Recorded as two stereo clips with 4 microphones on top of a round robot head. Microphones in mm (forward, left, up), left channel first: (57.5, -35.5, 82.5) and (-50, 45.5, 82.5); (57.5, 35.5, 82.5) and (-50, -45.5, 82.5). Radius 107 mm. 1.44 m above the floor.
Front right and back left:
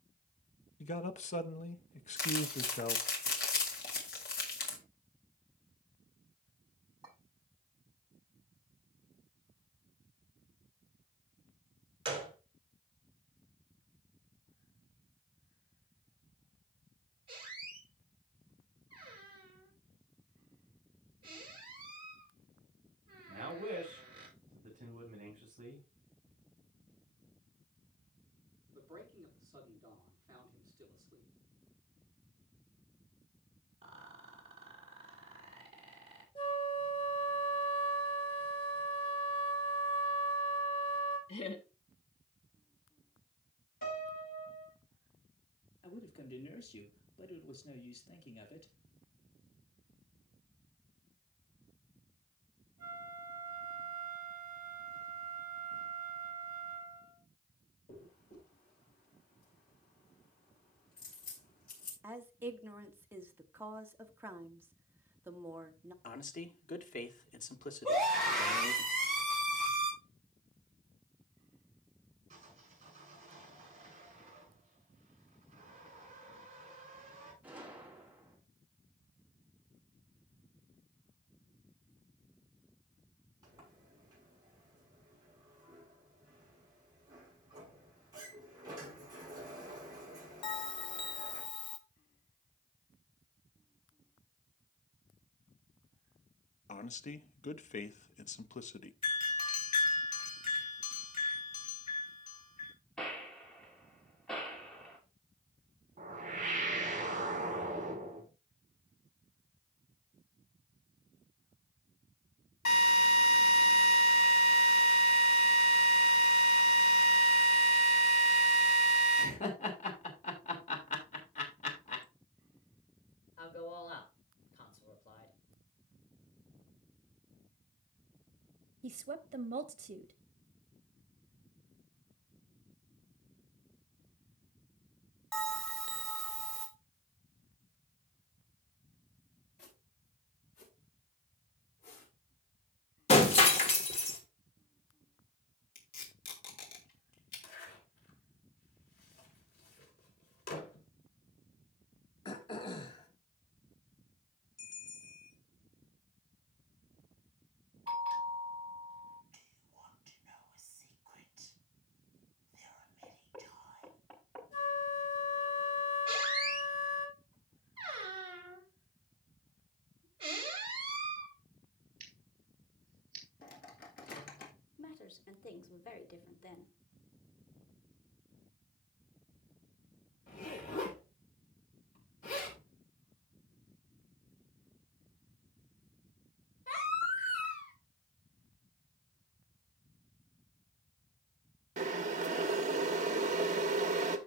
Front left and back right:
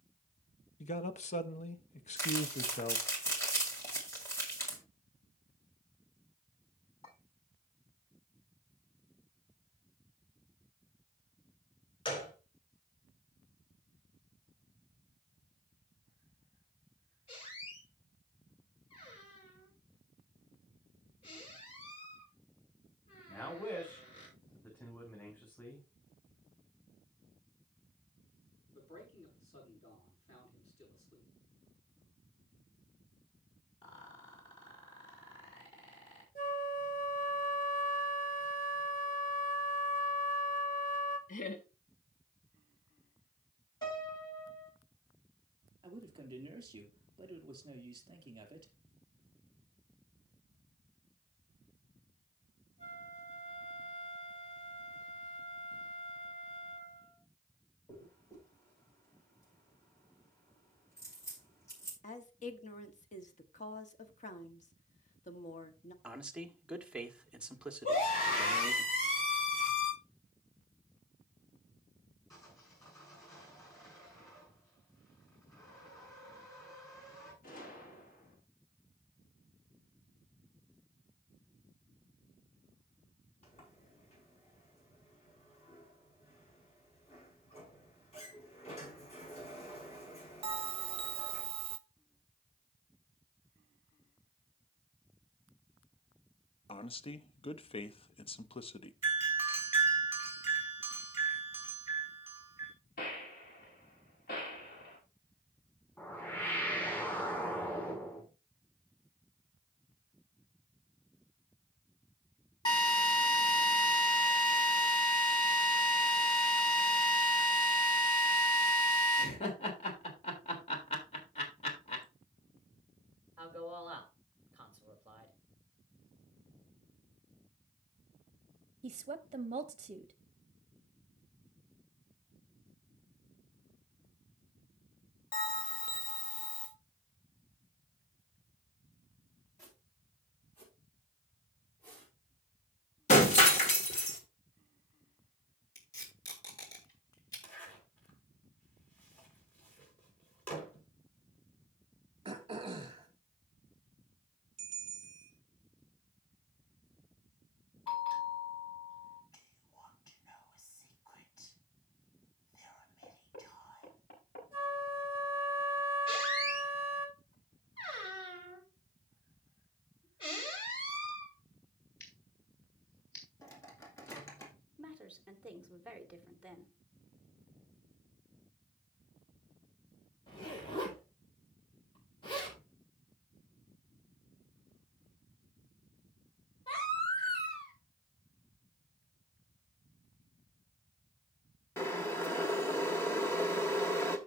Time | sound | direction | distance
0.8 | a man speaking | straight ahead | 0.9 m
2.2 | crumpling | 35° right | 1.8 m
7.0 | a clink | 85° left | 8 m
12.1 | a gunshot | 90° left | 3 m
17.3 | a squeak | 90° left | 8 m
23.3 | a man speaking | 115° left | 7 m
28.7 | a man speaking | 80° left | 8.5 m
33.8 | a rattle | 95° left | 4 m
36.4 | a flute | 10° left | 1.5 m
41.3 | laughter | 10° left | 1.5 m
43.8 | a piano | 25° right | 5.5 m
45.8 | a man speaking | 85° right | 2.5 m
52.8 | a flute | 80° left | 8 m
57.9 | a dropped coin | 30° right | 5.5 m
62.0 | a woman speaking | 70° left | 1.3 m
66.0 | a man speaking | 60° right | 1.4 m
67.8 | a scream | 70° left | 5.5 m
72.3 | sawing | 105° left | 7 m
77.4 | a gunshot | 65° left | 2 m
83.4 | a sliding door | 80° left | 6.5 m
90.4 | a bell | 90° right | 0.9 m
96.7 | a man speaking | 10° right | 0.7 m
99.0 | a doorbell | 70° right | 3.5 m
103.0 | a gunshot | 50° left | 3 m
106.0 | a whoosh | 115° left | 6.5 m
112.7 | a drill | 25° right | 5.5 m
119.2 | laughter | 5° right | 3.5 m
123.4 | a man speaking | 65° right | 2.5 m
128.8 | a woman speaking | 165° left | 0.6 m
135.3 | a bell | 50° left | 2.5 m
139.6 | footsteps | 30° right | 6.5 m
143.1 | breaking glass | 5° left | 1.5 m
145.8 | tape being pulled | 25° right | 3 m
147.4 | a zipper | 40° right | 4 m
152.2 | throat clearing | 85° right | 2 m
154.6 | a bell | 105° right | 0.8 m
157.9 | a bell | 90° left | 8 m
159.3 | whispering | 105° left | 4 m
163.0 | knocking | 50° left | 4.5 m
164.5 | a flute | 70° right | 4 m
166.1 | a squeak | 90° left | 1.9 m
172.0 | scissors | 105° left | 4 m
173.4 | a microwave | 35° right | 2 m
174.8 | a woman speaking | 60° right | 1.8 m
180.3 | a zipper | 20° right | 5 m
186.7 | a baby crying | 15° right | 4 m
191.8 | boiling | 110° left | 1.4 m